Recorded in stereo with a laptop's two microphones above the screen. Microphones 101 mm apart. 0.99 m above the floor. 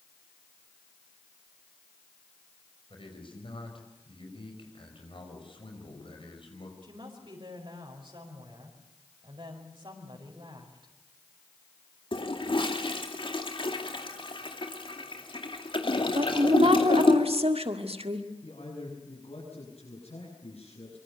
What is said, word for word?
But it is not unique and novel swingle that is mo- She must be there now somewhere. And then somebody laughed. But in the matter of our social history, he either neglected to attack these ships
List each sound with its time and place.
2.9 s a man speaking: 60° left (ahead or behind), 5.5 m
6.8 s a woman speaking: 60° right (ahead or behind), 5 m
12.1 s a toilet flushing: 55° left (ahead or behind), 2.5 m
16.1 s a woman speaking: 75° right (ahead or behind), 1.9 m
18.4 s a man speaking: 90° left, 7.5 m